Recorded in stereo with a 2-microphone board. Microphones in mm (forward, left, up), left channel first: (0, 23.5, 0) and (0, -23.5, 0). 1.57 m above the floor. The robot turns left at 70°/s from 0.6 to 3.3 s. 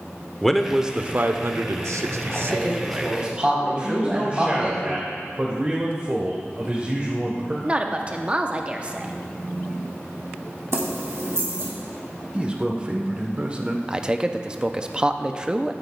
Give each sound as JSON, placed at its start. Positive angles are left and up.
{"t": 0.4, "sound": "a man speaking", "azimuth_deg": 0, "distance_m": 0.8}
{"t": 2.3, "sound": "a man speaking", "azimuth_deg": 50, "distance_m": 4.0}
{"t": 3.8, "sound": "a man speaking", "side_deg": -35, "distance_m": 1.2}
{"t": 7.6, "sound": "a woman speaking", "side_deg": -25, "distance_m": 0.8}
{"t": 10.7, "sound": "keys jangling", "side_deg": -65, "distance_m": 1.7}
{"t": 12.3, "sound": "a man speaking", "side_deg": -25, "distance_m": 1.1}
{"t": 13.9, "sound": "a man speaking", "side_deg": -20, "distance_m": 0.5}